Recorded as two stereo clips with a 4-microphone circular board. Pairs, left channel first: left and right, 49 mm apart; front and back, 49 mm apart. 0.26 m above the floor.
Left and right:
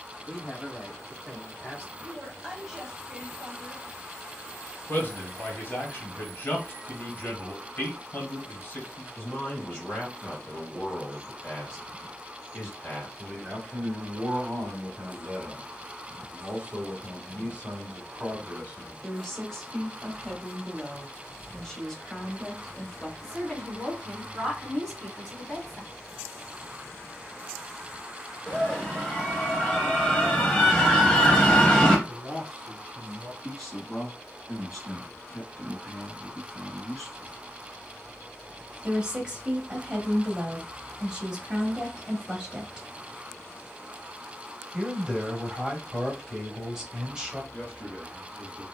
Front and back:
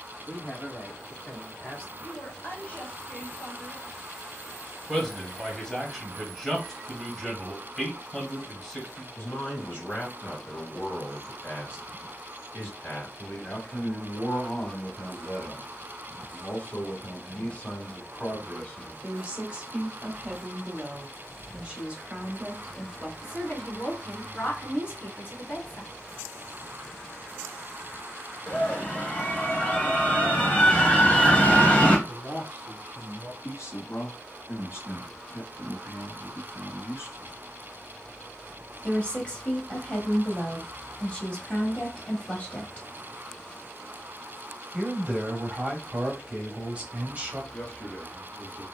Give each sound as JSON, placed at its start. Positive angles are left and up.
{"t": 0.2, "sound": "a man speaking", "azimuth_deg": 10, "distance_m": 1.7}
{"t": 2.0, "sound": "a woman speaking", "azimuth_deg": -15, "distance_m": 1.3}
{"t": 4.9, "sound": "a man speaking", "azimuth_deg": 75, "distance_m": 1.4}
{"t": 9.2, "sound": "a man speaking", "azimuth_deg": 35, "distance_m": 2.0}
{"t": 13.2, "sound": "a man speaking", "azimuth_deg": -40, "distance_m": 1.3}
{"t": 19.0, "sound": "a woman speaking", "azimuth_deg": 160, "distance_m": 0.9}
{"t": 23.2, "sound": "a woman speaking", "azimuth_deg": 15, "distance_m": 1.7}
{"t": 28.5, "sound": "a scream", "azimuth_deg": 25, "distance_m": 1.1}
{"t": 32.1, "sound": "a man speaking", "azimuth_deg": 15, "distance_m": 1.9}
{"t": 33.4, "sound": "a man speaking", "azimuth_deg": 5, "distance_m": 2.0}
{"t": 38.8, "sound": "a woman speaking", "azimuth_deg": -35, "distance_m": 1.3}
{"t": 44.7, "sound": "a man speaking", "azimuth_deg": -150, "distance_m": 1.0}
{"t": 47.5, "sound": "a man speaking", "azimuth_deg": 45, "distance_m": 1.1}